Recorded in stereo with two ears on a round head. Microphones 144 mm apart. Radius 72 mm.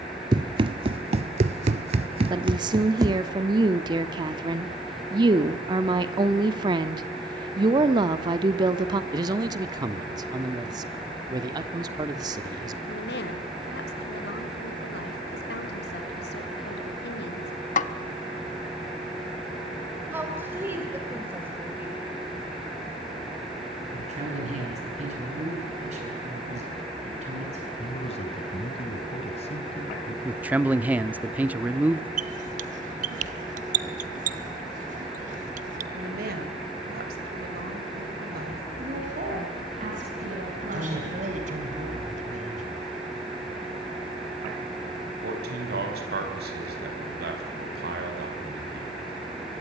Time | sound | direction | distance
0.3 | running footsteps | 25° right (ahead or behind) | 1.0 m
2.3 | a woman speaking | 25° right (ahead or behind) | 1.2 m
9.1 | a man speaking | 25° right (ahead or behind) | 1.2 m
12.9 | a woman speaking | 70° left (ahead or behind) | 3 m
17.8 | a snare drum | 50° left (ahead or behind) | 1.0 m
20.1 | a woman speaking | 10° right (ahead or behind) | 3 m
23.9 | a man speaking | 40° right (ahead or behind) | 8.5 m
27.8 | a man speaking | 40° left (ahead or behind) | 3 m
30.2 | a man speaking | 10° right (ahead or behind) | 0.7 m
32.2 | a squeak | 50° right (ahead or behind) | 0.9 m
35.9 | a woman speaking | 60° right (ahead or behind) | 3.5 m
38.8 | a woman speaking | 50° right (ahead or behind) | 4.5 m
40.7 | a man speaking | 45° right (ahead or behind) | 4.5 m
45.2 | a man speaking | 65° right (ahead or behind) | 4.5 m